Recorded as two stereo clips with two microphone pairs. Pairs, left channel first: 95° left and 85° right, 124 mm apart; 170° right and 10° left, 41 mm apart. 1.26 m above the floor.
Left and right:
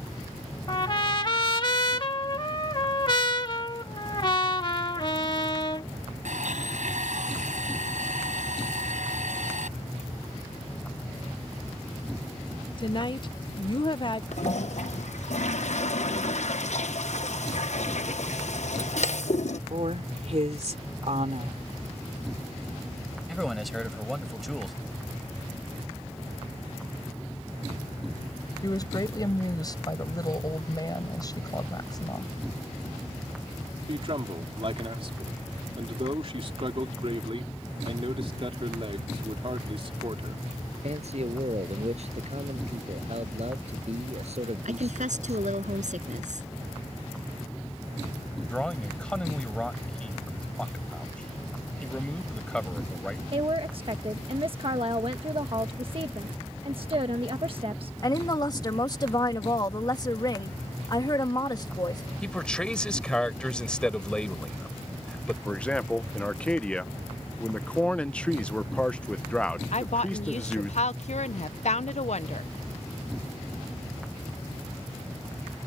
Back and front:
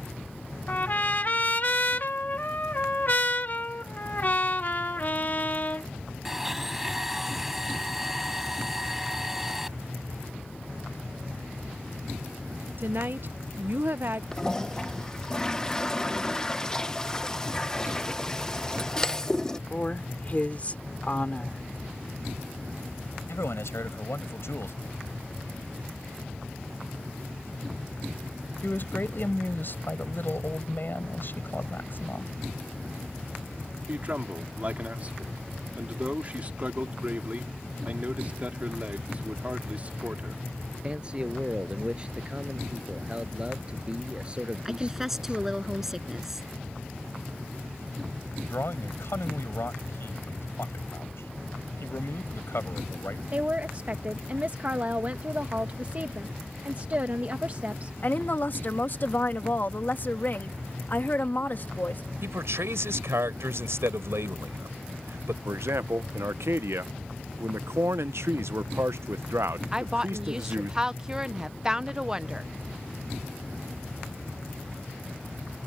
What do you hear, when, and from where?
0.7 s a trumpet: 145° left
6.2 s a blender: 70° right
12.8 s a woman speaking: 45° left
14.3 s a toilet flushing: 115° left
19.7 s a woman speaking: 115° right
23.3 s a man speaking: 175° right
28.6 s a woman speaking: 155° left
33.9 s a man speaking: 45° right
40.8 s a man speaking: 55° right
44.6 s a woman speaking: 70° right
48.5 s a man speaking: 175° left
53.3 s a woman speaking: 40° right
58.0 s a woman speaking: 150° left
62.2 s a man speaking: 10° left
65.5 s a man speaking: 15° left
69.7 s a woman speaking: 80° left